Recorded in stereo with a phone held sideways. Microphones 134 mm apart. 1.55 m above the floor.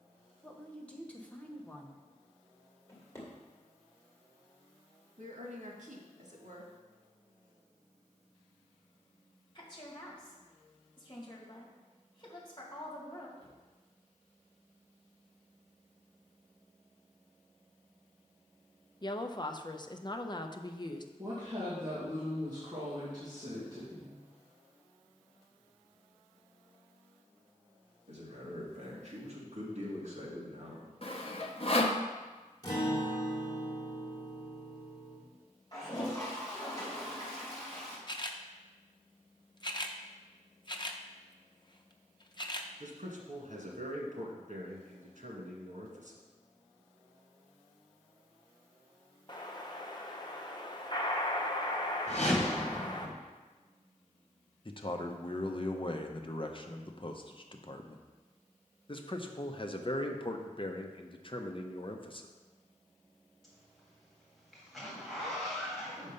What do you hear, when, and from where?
0.4 s a woman speaking: 10° left (ahead or behind), 1.1 m
2.9 s a drawer: 20° left (ahead or behind), 2 m
5.2 s a woman speaking: 70° right (ahead or behind), 1.7 m
9.6 s a woman speaking: 35° left (ahead or behind), 2 m
13.4 s a cupboard door: 30° right (ahead or behind), 3 m
19.0 s a woman speaking: 35° left (ahead or behind), 0.6 m
21.2 s a woman speaking: 30° right (ahead or behind), 2 m
28.1 s a man speaking: 60° right (ahead or behind), 2 m
31.0 s sawing: 45° left (ahead or behind), 0.7 m
32.6 s a guitar: 30° left (ahead or behind), 1.9 m
35.7 s a toilet flushing: 30° left (ahead or behind), 2.5 m
38.1 s a camera shutter: 35° left (ahead or behind), 0.6 m
42.8 s a man speaking: 70° right (ahead or behind), 1.6 m
49.3 s an explosion: 35° left (ahead or behind), 0.8 m
52.1 s a whoosh: 50° left (ahead or behind), 1.4 m
54.6 s a man speaking: 40° left (ahead or behind), 0.8 m
58.9 s a man speaking: 40° left (ahead or behind), 0.7 m
63.4 s a zipper: centre (ahead or behind), 2 m